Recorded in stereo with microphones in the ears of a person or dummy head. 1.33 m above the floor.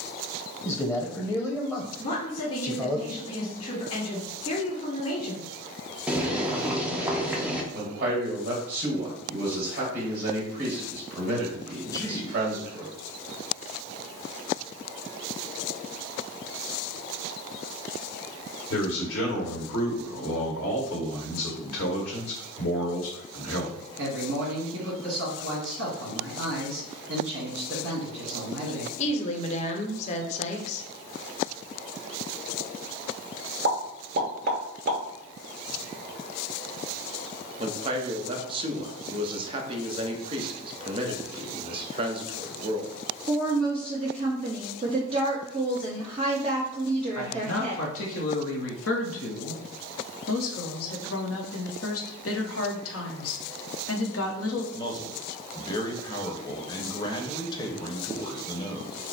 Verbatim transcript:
He's been at it for nearly a month. Martin said he used that patient for his trooper engine. Very from the Major. Umpire left Suwon. He was as happy as any priest is permitted to be in these transitory. There is a general improvement along all the lines of intelligence, morals, and health. Every morning he put the soft white soap on my eyes and changed the bandages on my legs. Easily, madame, said Sykes. When Pyrio left Suwon, he was as happy as any priest is permitted to be in this transitory world. Foremost of the company, with a dart-pulled and high-backed leader at their head. I have not particularly referred to. Most girls had grown up in the first bitter hard times and had got little. Muzzles, very powerful and gradually tapering towards the nose.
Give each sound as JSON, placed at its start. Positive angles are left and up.
{"t": 0.7, "sound": "a man speaking", "side_deg": 15, "distance_m": 0.7}
{"t": 2.0, "sound": "a woman speaking", "side_deg": 40, "distance_m": 1.6}
{"t": 6.1, "sound": "boiling", "side_deg": -10, "distance_m": 0.8}
{"t": 7.7, "sound": "a man speaking", "side_deg": -60, "distance_m": 2.0}
{"t": 11.8, "sound": "a man speaking", "side_deg": 15, "distance_m": 0.8}
{"t": 18.7, "sound": "a man speaking", "side_deg": 80, "distance_m": 1.7}
{"t": 24.0, "sound": "a man speaking", "side_deg": -70, "distance_m": 1.9}
{"t": 29.0, "sound": "a woman speaking", "side_deg": 35, "distance_m": 0.8}
{"t": 33.6, "sound": "a pop", "side_deg": -60, "distance_m": 1.4}
{"t": 37.6, "sound": "a man speaking", "side_deg": -30, "distance_m": 0.7}
{"t": 43.3, "sound": "a woman speaking", "side_deg": -30, "distance_m": 1.0}
{"t": 47.1, "sound": "a man speaking", "side_deg": 65, "distance_m": 0.8}
{"t": 50.3, "sound": "a woman speaking", "side_deg": 75, "distance_m": 1.0}
{"t": 54.7, "sound": "a man speaking", "side_deg": 20, "distance_m": 0.9}